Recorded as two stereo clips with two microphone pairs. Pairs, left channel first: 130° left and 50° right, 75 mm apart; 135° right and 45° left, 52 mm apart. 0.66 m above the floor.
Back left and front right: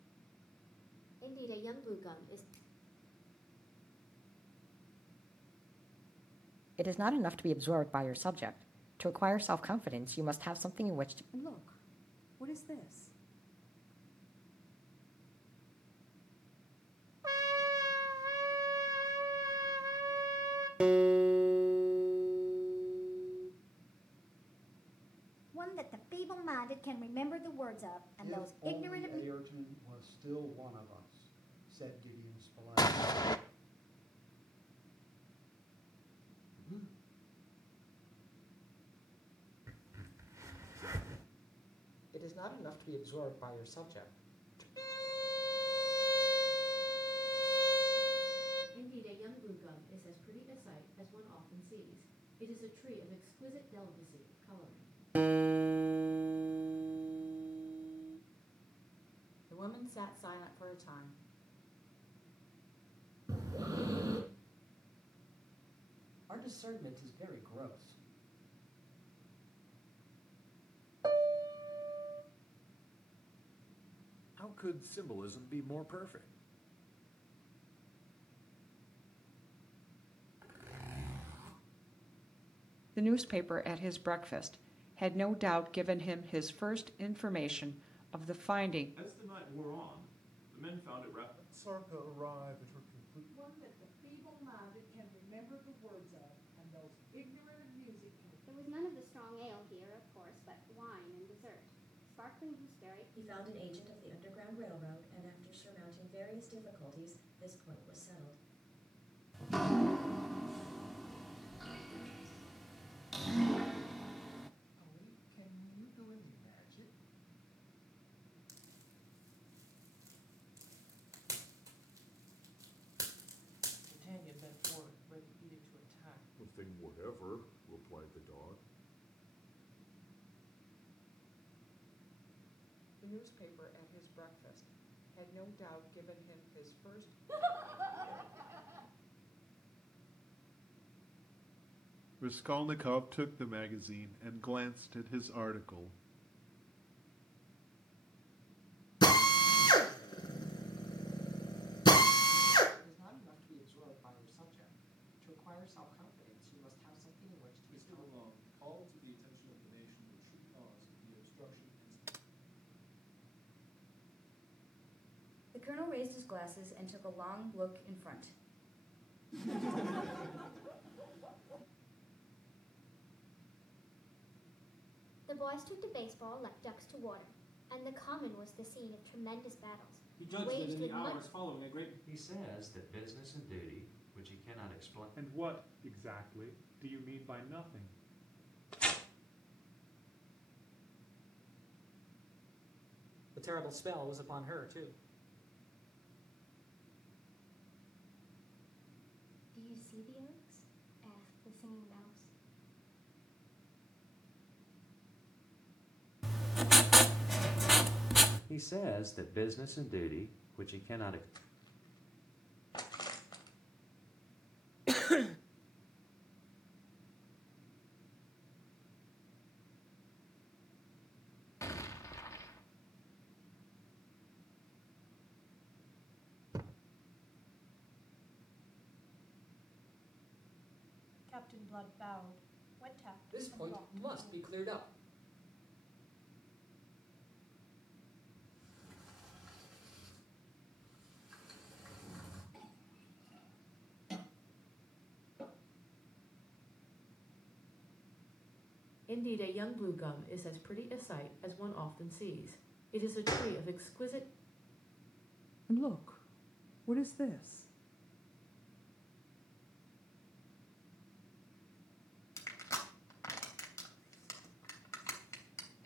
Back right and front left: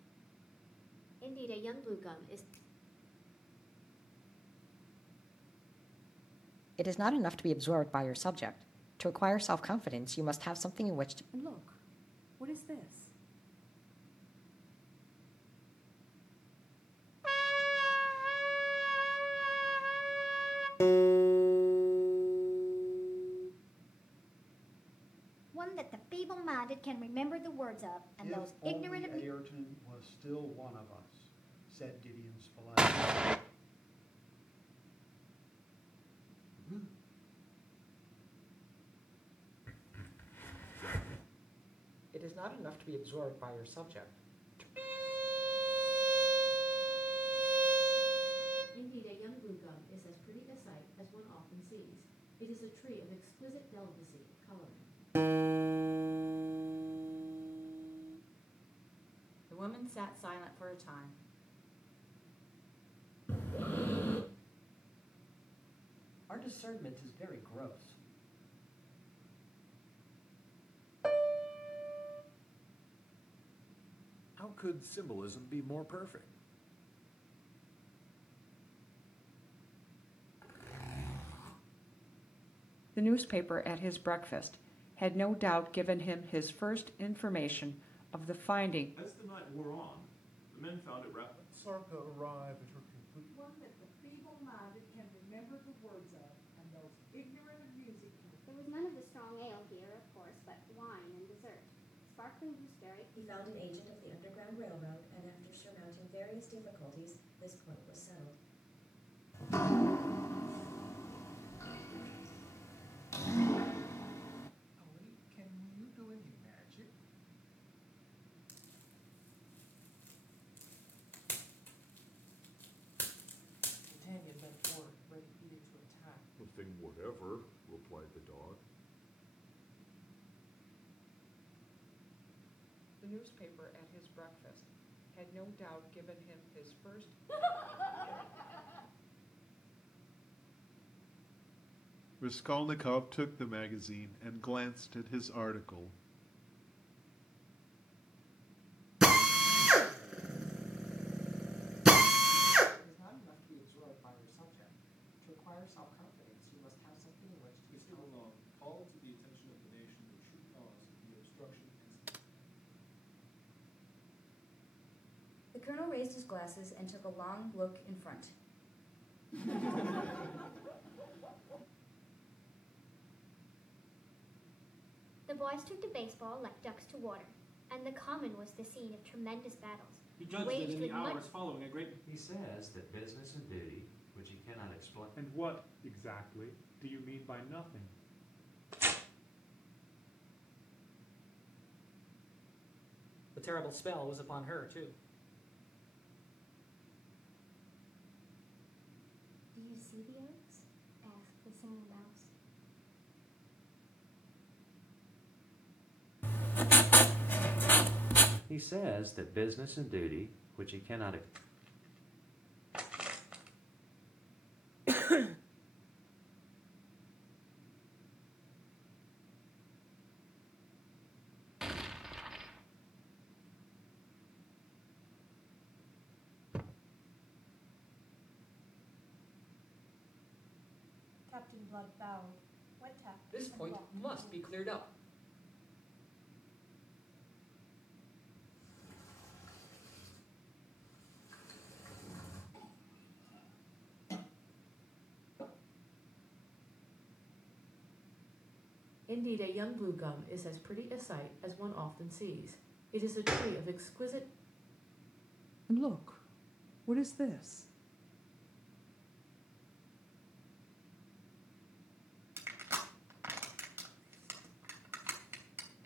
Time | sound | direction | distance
1.2 | a woman speaking | 175° left | 2.5 m
2.5 | a finger snap | 90° right | 5.5 m
6.8 | a man speaking | 60° right | 0.5 m
11.3 | a woman speaking | 90° left | 1.5 m
17.2 | a trumpet | 40° right | 1.2 m
20.8 | a guitar | 120° right | 0.6 m
25.5 | a woman speaking | 165° left | 1.3 m
28.2 | a man speaking | 60° right | 2.5 m
32.8 | an explosion | 115° left | 0.8 m
36.6 | breathing | 130° left | 4 m
39.7 | a crack | 95° right | 1.6 m
42.1 | a man speaking | 105° left | 2.5 m
44.8 | a violin | 100° left | 2.5 m
48.7 | a woman speaking | 120° right | 6 m
55.1 | a guitar | 15° left | 0.9 m
59.5 | a woman speaking | 150° left | 2.5 m
63.3 | breathing | 90° right | 4 m
66.3 | a man speaking | 75° right | 3.5 m
71.0 | a piano | 35° right | 1.0 m
74.4 | a man speaking | 175° right | 1.0 m
80.4 | a zipper | 110° right | 4 m
83.0 | a woman speaking | 125° right | 0.8 m
89.0 | a man speaking | 115° right | 6 m
91.3 | a man speaking | 5° right | 2 m
93.3 | a woman speaking | 100° right | 6 m
98.5 | a woman speaking | 120° right | 1.8 m
103.2 | a woman speaking | 130° right | 8.5 m
109.3 | dripping | 140° right | 0.9 m
114.8 | a man speaking | 120° left | 4 m
118.5 | a pop | 90° right | 2.5 m
123.9 | a woman speaking | 125° right | 4 m
126.4 | a man speaking | 170° left | 2.5 m
133.0 | a woman speaking | 165° left | 2.5 m
137.3 | laughter | 95° right | 2 m
142.2 | a man speaking | 85° right | 0.8 m
149.0 | a drill | 125° left | 4 m
152.8 | a man speaking | 140° right | 6 m
157.7 | a man speaking | 95° right | 5.5 m
162.1 | typing on a keyboard | straight ahead | 0.6 m
165.5 | a woman speaking | 110° right | 2.5 m
169.3 | laughter | 150° right | 1.1 m
175.3 | a woman speaking | 115° left | 2.5 m
180.2 | a man speaking | 125° left | 4.5 m
182.1 | a man speaking | 145° right | 6.5 m
185.2 | a man speaking | 105° right | 1.5 m
188.7 | tearing paper | 55° left | 1.9 m
193.4 | a man speaking | 90° right | 1.9 m
199.5 | a woman speaking | 50° left | 3.5 m
206.2 | writing | 140° right | 1.1 m
208.5 | a man speaking | 85° left | 1.2 m
211.3 | crushing | 115° left | 2.0 m
214.9 | a cough | 40° left | 0.7 m
221.6 | an explosion | 120° left | 1.1 m
226.5 | a thud | 20° right | 0.6 m
231.3 | a woman speaking | 35° left | 3.5 m
233.3 | a man speaking | 70° right | 3 m
238.3 | a sliding door | 135° right | 7 m
242.5 | a clink | 135° right | 7 m
249.1 | a woman speaking | 70° left | 2.5 m
253.3 | a gunshot | 120° left | 2 m
255.7 | a woman speaking | 115° left | 1.0 m
262.4 | crushing | 85° left | 3 m